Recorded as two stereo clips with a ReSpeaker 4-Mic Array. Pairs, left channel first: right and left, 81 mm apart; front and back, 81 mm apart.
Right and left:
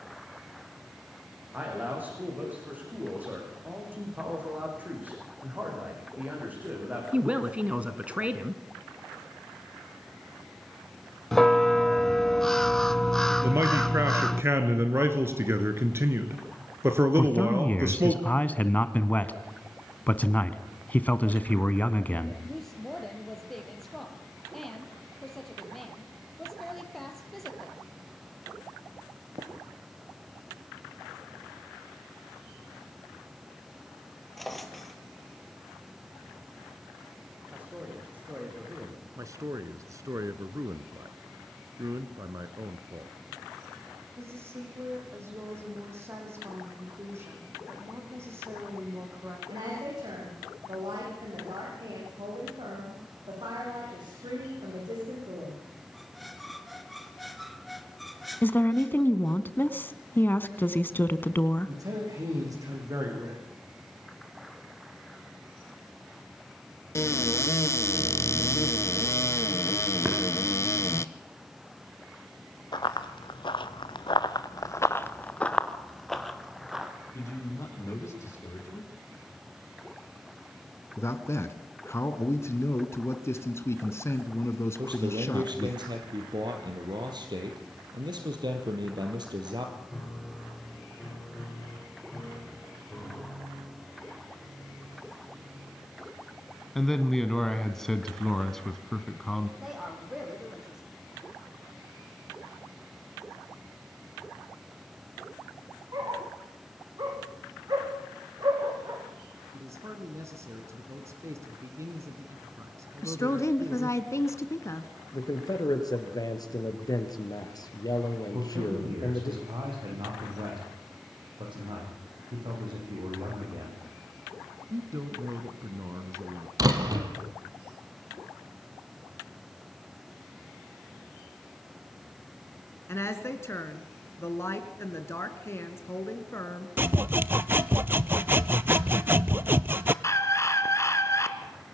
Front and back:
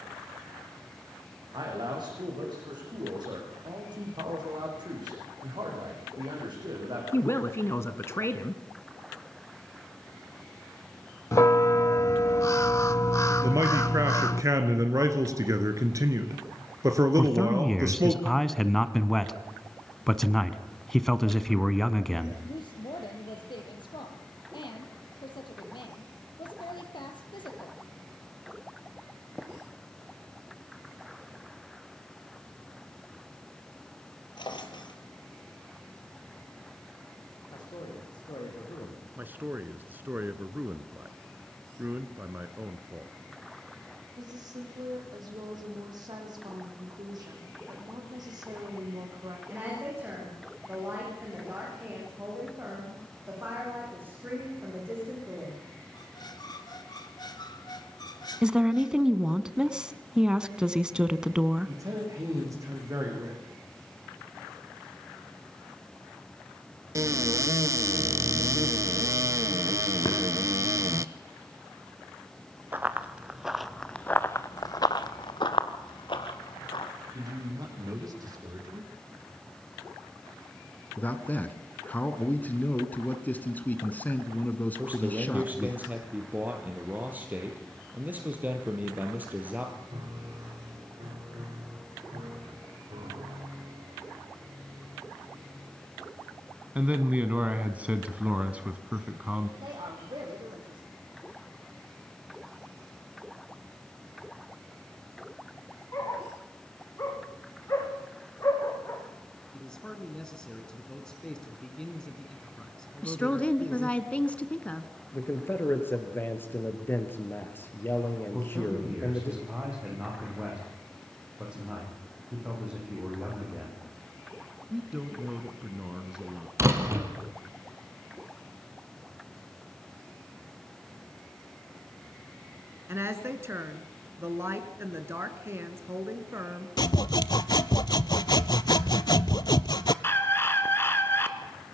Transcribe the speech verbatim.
I allow school books for schools are all too powerful out truths and hard life to be understood without... He will if he knows I've betrayed him. The mighty crash of cannon and rifles together continued, but for a little while... For thirty years, his eyes had not been wet, but tonight he felt as if he were young again. Miss Morden was big and strong, and, for such a good man, was fairly fast physically. My story is the story of a ruined life, ruined by my own fault. This is simpler as well as a more satisfying conclusion, but not necessarily more correct. And as they turn, the light in the dark hands holding firm, the firelight is streaming from the distant bed. Is there anything you want, miss? He asked as he stood at the door. Lieutenant Haynes turned very red. Without that, how are we to know to what distance we can send one of those pretty the shots? The things had to be bought in a raw state, and this was done for me by Mister Zapp. And then Leonora had said to Florence with perfect calm, "They are really delicious." I strolled in because I had things to think of. The Confederates advanced in a dense mass, yelling and cheering, and the his eyes had not been wet, but tonight he felt as if he were young again. You don't know that Bernard is alone. And as they turned, the light in the dark hands holding firm.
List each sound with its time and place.
1.5 s a man speaking: 160° left, 10 m
7.1 s a woman speaking: 25° left, 1.7 m
11.3 s a bell: 10° right, 0.5 m
13.4 s a man speaking: 140° left, 2.5 m
17.2 s a man speaking: 80° right, 1.1 m
22.4 s a woman speaking: 5° right, 4.5 m
29.4 s tapping: 85° left, 3.5 m
34.4 s a drawer: straight ahead, 2.5 m
37.5 s a man speaking: 20° left, 7.5 m
39.2 s a man speaking: 120° left, 1.5 m
44.2 s a woman speaking: 150° left, 8.5 m
49.5 s a woman speaking: 115° left, 10 m
55.9 s a squeak: straight ahead, 1.5 m
58.4 s a woman speaking: 115° right, 1.1 m
61.7 s a man speaking: 130° left, 10 m
67.0 s a cupboard door: 140° right, 0.8 m
70.0 s tapping: 15° left, 6 m
72.7 s running footsteps: 115° right, 2.5 m; by 76.9 s 5° left, 4 m
77.1 s a man speaking: 145° right, 8 m
81.0 s a man speaking: 60° right, 1.8 m
84.8 s a man speaking: 110° left, 3.5 m
89.9 s a piano: 175° right, 10 m
96.8 s a man speaking: 165° right, 1.4 m
99.6 s a woman speaking: 175° left, 8 m
105.9 s a dog barking: 50° left, 7.5 m
109.5 s a man speaking: 75° left, 2 m
113.0 s a woman speaking: 65° right, 1.5 m
115.1 s a man speaking: 60° right, 3.5 m
118.3 s a man speaking: 100° left, 8.5 m
124.7 s a man speaking: 105° left, 1.8 m
126.6 s a door slam: 125° left, 3 m
132.9 s a woman speaking: 135° right, 2.5 m
136.8 s sawing: 25° left, 0.6 m
140.0 s a scream: 50° right, 2 m